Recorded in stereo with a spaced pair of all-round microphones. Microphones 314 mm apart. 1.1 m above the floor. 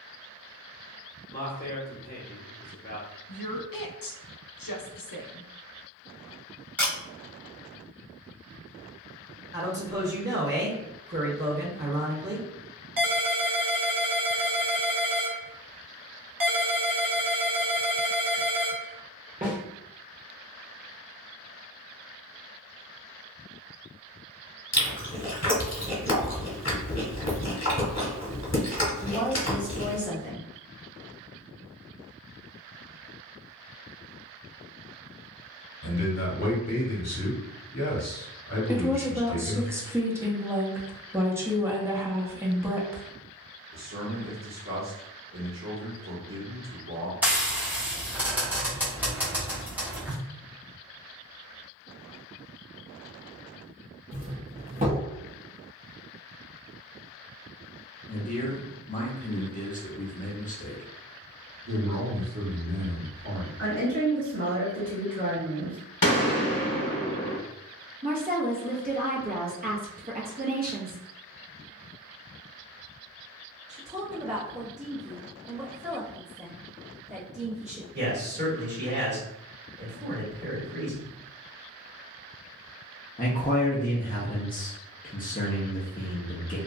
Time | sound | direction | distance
1.3 | a man speaking | 25° left (ahead or behind) | 1.0 m
3.3 | a woman speaking | 85° left | 0.6 m
6.8 | a camera shutter | 5° left (ahead or behind) | 1.1 m
9.5 | a man speaking | 30° right (ahead or behind) | 0.6 m
13.0 | a ringtone | 75° right (ahead or behind) | 0.8 m
19.4 | a snare drum | 25° right (ahead or behind) | 1.1 m
24.7 | chewing | 50° left (ahead or behind) | 1.1 m
29.0 | a woman speaking | 20° left (ahead or behind) | 1.5 m
35.8 | a man speaking | 50° left (ahead or behind) | 1.0 m
38.7 | a woman speaking | 10° right (ahead or behind) | 0.6 m
43.7 | a man speaking | 50° right (ahead or behind) | 1.1 m
47.2 | frying | 5° right (ahead or behind) | 1.1 m
54.1 | a doorbell | 25° right (ahead or behind) | 1.2 m
58.1 | a man speaking | 25° left (ahead or behind) | 0.7 m
61.6 | a man speaking | 45° right (ahead or behind) | 1.2 m
63.6 | a woman speaking | 45° right (ahead or behind) | 1.7 m
66.0 | a gunshot | 85° left | 0.7 m
68.0 | a woman speaking | 25° right (ahead or behind) | 1.0 m
73.7 | a woman speaking | 20° right (ahead or behind) | 1.4 m
77.9 | a man speaking | 30° right (ahead or behind) | 1.9 m
83.2 | a man speaking | 25° left (ahead or behind) | 0.6 m